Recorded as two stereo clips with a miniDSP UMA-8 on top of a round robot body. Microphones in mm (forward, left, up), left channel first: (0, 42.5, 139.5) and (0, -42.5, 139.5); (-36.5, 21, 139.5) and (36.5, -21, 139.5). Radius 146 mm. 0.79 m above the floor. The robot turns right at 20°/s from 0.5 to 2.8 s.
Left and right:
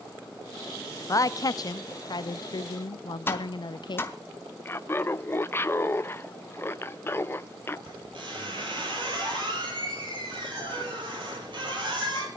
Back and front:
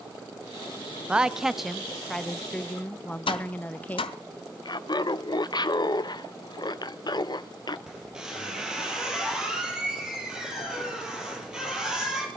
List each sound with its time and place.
1.1 s a woman speaking: 45° left, 0.8 m; by 4.1 s 80° left, 0.8 m
3.3 s tapping: 155° left, 0.7 m
4.7 s laughter: 145° left, 0.7 m
7.9 s a squeak: 110° right, 4.5 m